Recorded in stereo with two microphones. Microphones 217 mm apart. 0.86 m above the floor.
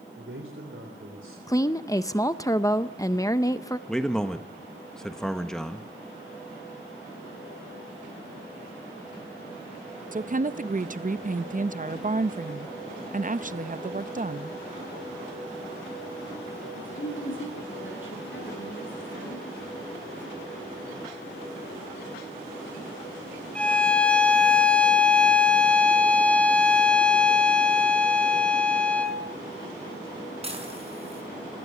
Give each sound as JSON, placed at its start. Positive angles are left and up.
{"t": 0.2, "sound": "a man speaking", "side_deg": -75, "distance_m": 3.5}
{"t": 1.5, "sound": "a woman speaking", "side_deg": 15, "distance_m": 0.7}
{"t": 3.9, "sound": "a man speaking", "side_deg": 5, "distance_m": 1.2}
{"t": 10.1, "sound": "a woman speaking", "side_deg": -40, "distance_m": 0.6}
{"t": 16.7, "sound": "a woman speaking", "side_deg": 70, "distance_m": 9.0}
{"t": 23.6, "sound": "a violin", "side_deg": 5, "distance_m": 4.0}
{"t": 30.4, "sound": "dishes clattering", "side_deg": -30, "distance_m": 6.5}